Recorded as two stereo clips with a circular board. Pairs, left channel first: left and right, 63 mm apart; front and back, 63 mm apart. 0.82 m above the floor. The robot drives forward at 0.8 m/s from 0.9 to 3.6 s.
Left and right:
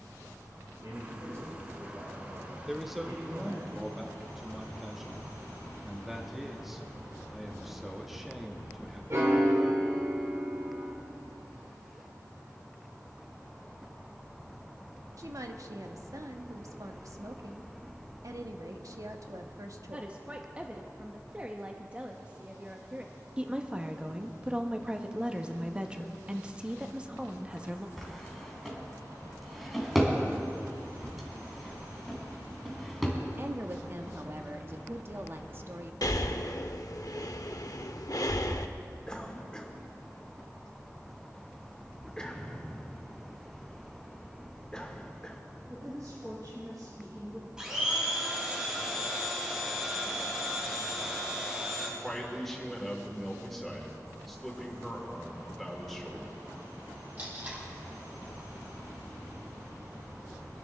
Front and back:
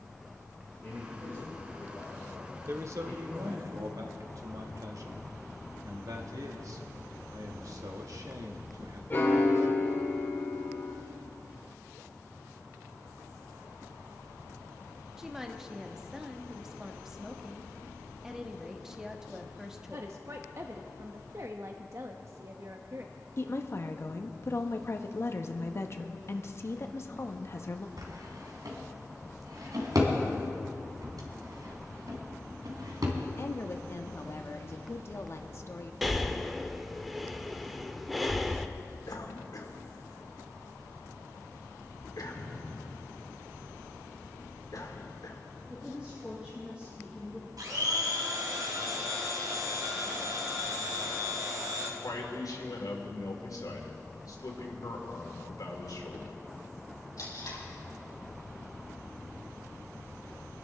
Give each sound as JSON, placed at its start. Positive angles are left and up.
{"t": 0.8, "sound": "a man speaking", "azimuth_deg": -65, "distance_m": 6.5}
{"t": 2.7, "sound": "a man speaking", "azimuth_deg": -175, "distance_m": 0.9}
{"t": 9.1, "sound": "a piano", "azimuth_deg": -55, "distance_m": 2.5}
{"t": 15.2, "sound": "a woman speaking", "azimuth_deg": -100, "distance_m": 1.2}
{"t": 19.9, "sound": "a woman speaking", "azimuth_deg": -155, "distance_m": 0.9}
{"t": 23.4, "sound": "a woman speaking", "azimuth_deg": -25, "distance_m": 1.0}
{"t": 28.0, "sound": "a drawer", "azimuth_deg": 180, "distance_m": 2.5}
{"t": 33.4, "sound": "a woman speaking", "azimuth_deg": -45, "distance_m": 1.0}
{"t": 36.0, "sound": "breathing", "azimuth_deg": 90, "distance_m": 0.8}
{"t": 39.1, "sound": "a cough", "azimuth_deg": 10, "distance_m": 2.0}
{"t": 45.7, "sound": "a woman speaking", "azimuth_deg": -105, "distance_m": 6.5}
{"t": 47.6, "sound": "a blender", "azimuth_deg": -170, "distance_m": 3.5}
{"t": 52.0, "sound": "a man speaking", "azimuth_deg": 0, "distance_m": 2.5}
{"t": 57.2, "sound": "tape being pulled", "azimuth_deg": -25, "distance_m": 4.5}